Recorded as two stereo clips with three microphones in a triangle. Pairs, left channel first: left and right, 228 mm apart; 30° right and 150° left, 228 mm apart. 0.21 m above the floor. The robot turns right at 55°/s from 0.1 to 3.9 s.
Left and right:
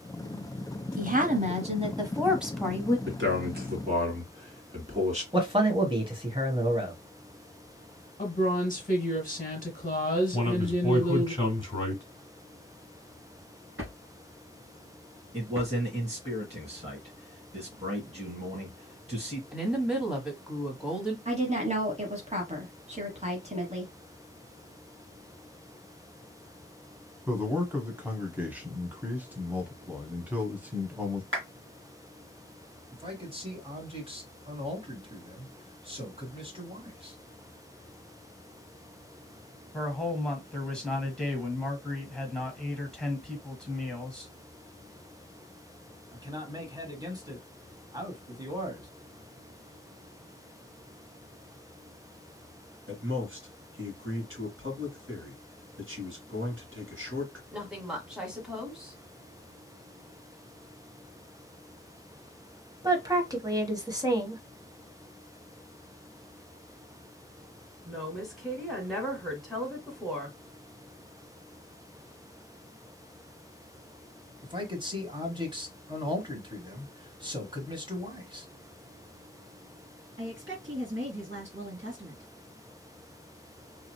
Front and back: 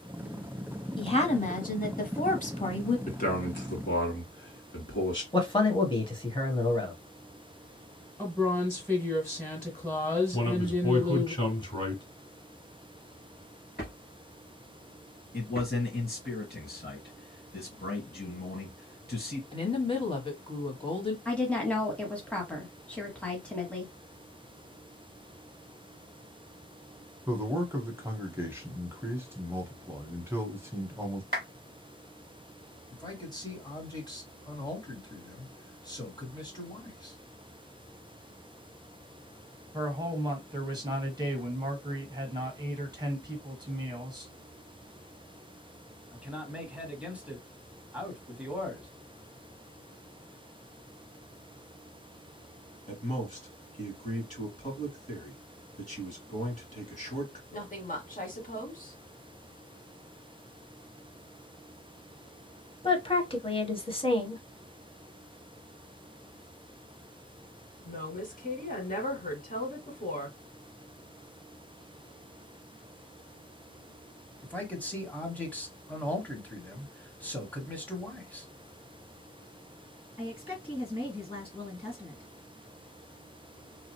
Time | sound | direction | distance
1.0 | a woman speaking | 85° right | 1.1 m
3.1 | a man speaking | 80° right | 2 m
5.3 | a man speaking | 65° right | 1.0 m
8.2 | a woman speaking | 55° left | 1.6 m
10.3 | a man speaking | 30° left | 1.7 m
13.8 | a drawer | 70° right | 1.8 m
15.3 | a man speaking | 40° right | 1.7 m
19.5 | a woman speaking | 10° right | 1.4 m
21.2 | a woman speaking | 110° right | 1.1 m
27.3 | a man speaking | 155° right | 1.0 m
31.3 | a clap | 75° right | 2.5 m
32.9 | a man speaking | 75° right | 1.6 m
39.7 | a man speaking | 170° left | 1.5 m
46.1 | a man speaking | 135° right | 1.4 m
52.9 | a man speaking | 85° right | 2.5 m
57.5 | a woman speaking | 5° right | 1.8 m
62.8 | a woman speaking | 45° right | 1.0 m
67.8 | a woman speaking | straight ahead | 1.6 m
74.4 | a man speaking | 100° right | 1.1 m
80.2 | a woman speaking | 90° right | 2.5 m